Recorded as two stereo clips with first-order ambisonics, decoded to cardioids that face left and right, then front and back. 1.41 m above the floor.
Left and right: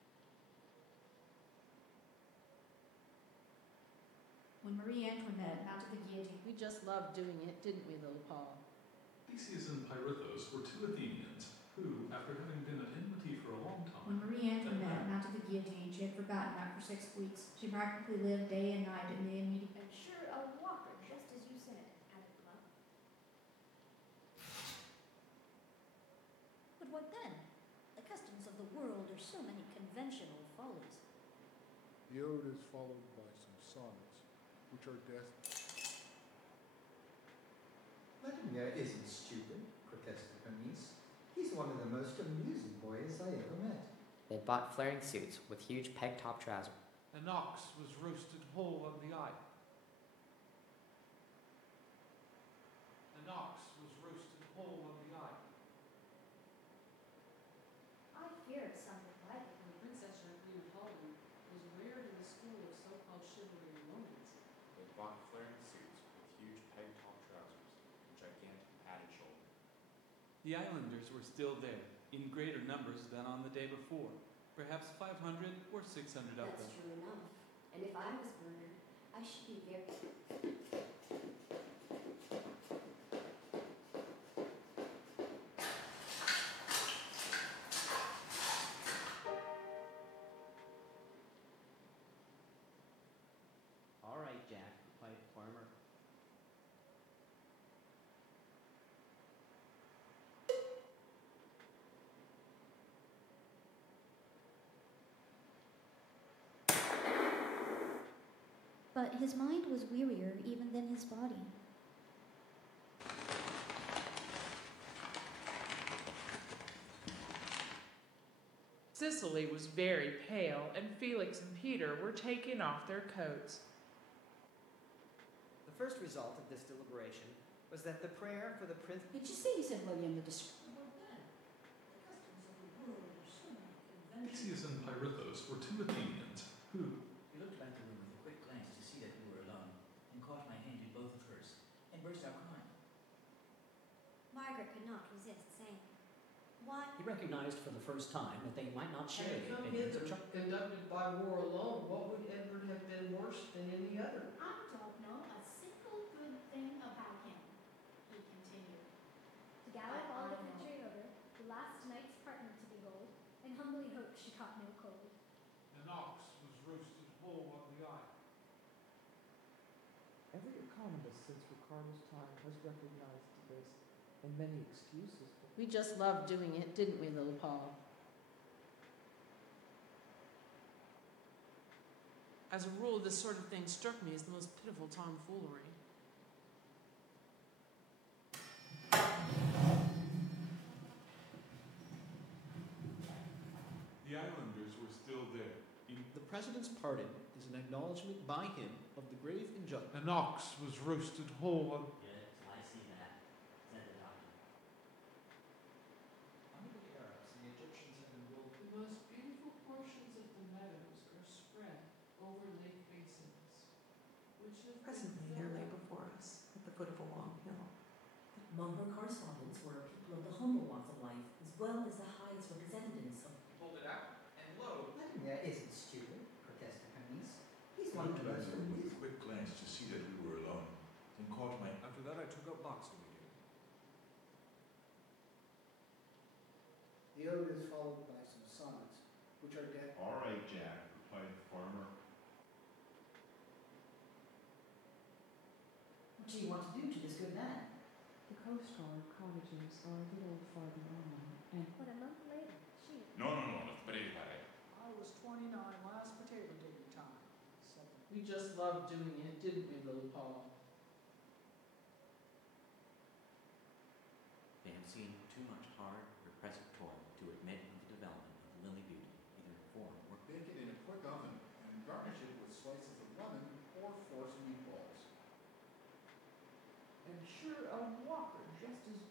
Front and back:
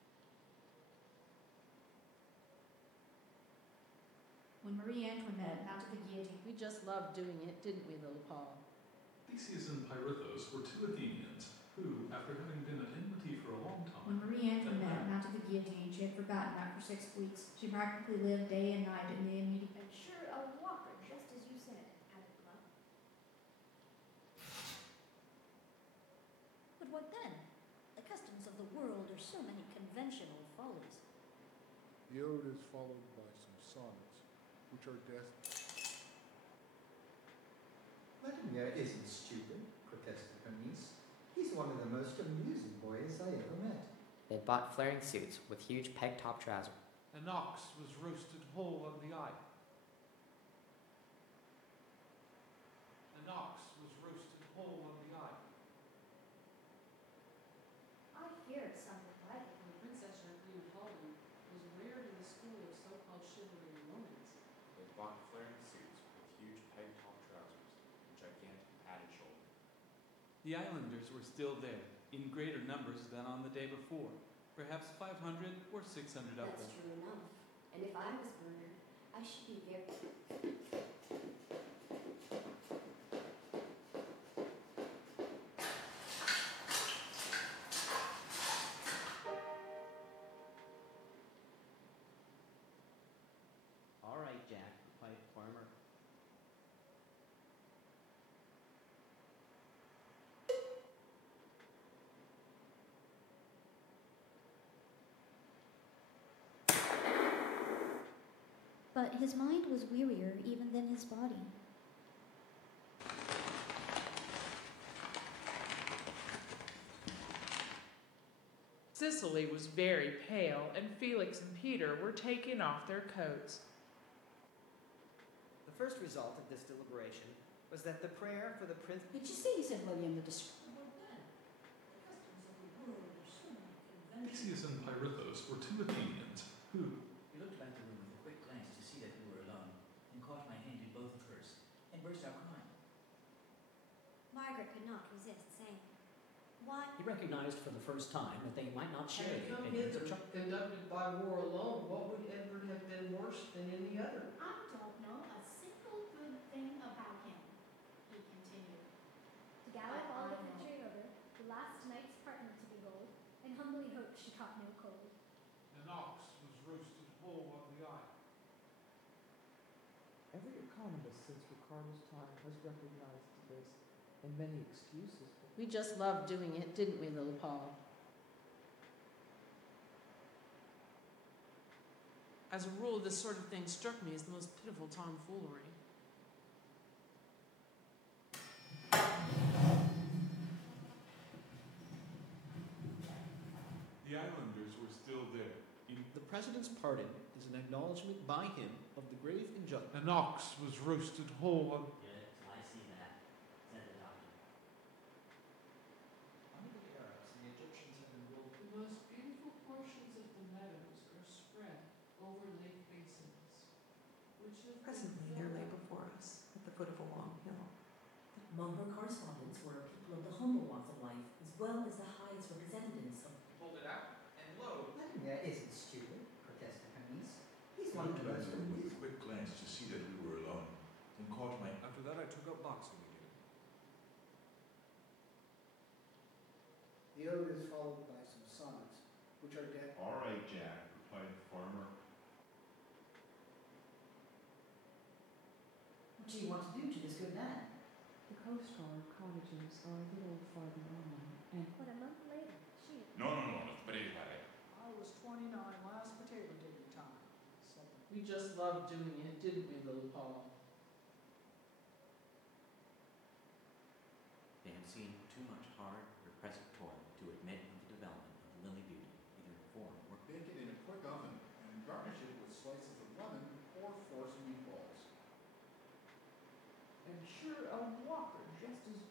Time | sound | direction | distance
4.6 | a woman speaking | 100° left | 1.2 m
6.4 | a woman speaking | 110° right | 0.7 m
9.3 | a man speaking | 70° left | 3 m
14.1 | a woman speaking | straight ahead | 1.2 m
19.8 | a woman speaking | 65° left | 1.7 m
24.4 | tearing paper | 75° left | 3 m
26.8 | a woman speaking | 20° left | 0.9 m
32.1 | a man speaking | 140° left | 0.5 m
35.4 | a clink | 50° left | 0.6 m
38.2 | a man speaking | 170° left | 2.5 m
44.3 | a man speaking | 25° left | 0.5 m
47.1 | a man speaking | 100° right | 0.9 m
53.1 | a man speaking | 175° left | 1.9 m
58.1 | a woman speaking | 115° left | 3 m
59.6 | a woman speaking | 110° left | 2 m
64.8 | a man speaking | 60° left | 1.5 m
70.4 | a man speaking | 75° right | 0.8 m
76.4 | a woman speaking | 150° right | 1.5 m
79.9 | running footsteps | 95° left | 1.6 m
85.6 | a splash | 80° left | 2.5 m
89.2 | a piano | 100° left | 0.7 m
94.0 | a man speaking | straight ahead | 0.6 m
100.5 | a cowbell | 105° right | 0.8 m
106.7 | a gunshot | 25° left | 0.7 m
109.0 | a woman speaking | 20° right | 0.6 m
113.0 | crumpling | 30° left | 0.6 m
119.0 | a woman speaking | 25° right | 0.6 m
125.7 | a man speaking | 15° left | 0.9 m
129.1 | a woman speaking | 30° right | 1.1 m
130.6 | a woman speaking | 165° right | 3 m
134.2 | a man speaking | straight behind | 1.3 m
135.9 | a snare drum | 125° right | 1.1 m
137.3 | a man speaking | 105° left | 4 m
144.3 | a woman speaking | 5° right | 1.2 m
147.0 | a man speaking | 20° right | 1.1 m
149.2 | a woman speaking | 75° left | 4 m
154.4 | a woman speaking | 105° left | 3.5 m
159.6 | a woman speaking | 150° left | 0.8 m
165.7 | a man speaking | 100° left | 4 m
170.3 | a woman speaking | 70° right | 0.6 m
175.6 | a woman speaking | 75° left | 0.7 m
182.5 | a woman speaking | 75° right | 0.6 m
188.3 | a sliding door | 60° right | 1.5 m
194.0 | a man speaking | 175° left | 1.5 m
196.1 | a man speaking | 175° right | 0.8 m
199.9 | a man speaking | 170° left | 0.5 m
202.0 | a man speaking | 105° left | 2 m
206.5 | a man speaking | straight behind | 2 m
208.6 | a woman speaking | 55° left | 3.5 m
214.8 | a woman speaking | 15° left | 1.3 m
218.5 | a woman speaking | 35° left | 2 m
223.5 | a man speaking | 100° left | 4 m
224.9 | a man speaking | 70° left | 4.5 m
227.9 | a man speaking | 65° left | 2 m
231.8 | a man speaking | 175° left | 0.9 m
237.2 | a man speaking | 55° left | 2.5 m
239.9 | a man speaking | 65° left | 3.5 m
246.2 | a man speaking | 95° left | 2.5 m
248.3 | a woman speaking | 120° left | 0.8 m
251.8 | a woman speaking | 135° left | 0.5 m
253.2 | a man speaking | 135° left | 1.3 m
254.7 | a woman speaking | 65° right | 1.1 m
258.1 | a woman speaking | 135° left | 2.5 m
264.6 | a man speaking | 80° left | 1.2 m
270.3 | a man speaking | 60° left | 2.5 m
277.1 | a woman speaking | 40° right | 1.2 m